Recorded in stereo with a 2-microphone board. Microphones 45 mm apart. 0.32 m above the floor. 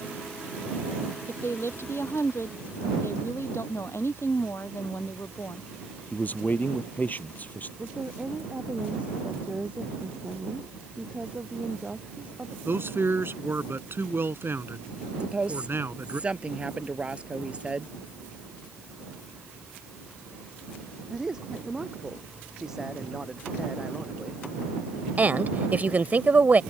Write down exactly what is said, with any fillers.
If they live to be a hundred, they really don't know anything more than when they were born. He was waiting with patience for... Was there any evidence that there is a future because of the injustice of the... Those fears were but too well founded. Suppose for now that something happened to Roscoe, he said. That is quite remarkable, she said, and nodded her head ironically. And if you can think of a way...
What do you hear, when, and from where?
1.3 s a woman speaking: 80° left; by 5.7 s 70° left (ahead or behind)
6.1 s a man speaking: 40° left (ahead or behind)
7.8 s a woman speaking: 30° right (ahead or behind)
12.7 s a man speaking: 60° right (ahead or behind)
15.2 s a woman speaking: 30° right (ahead or behind)
21.1 s a man speaking: 10° right (ahead or behind)
25.2 s a woman speaking: 40° right (ahead or behind)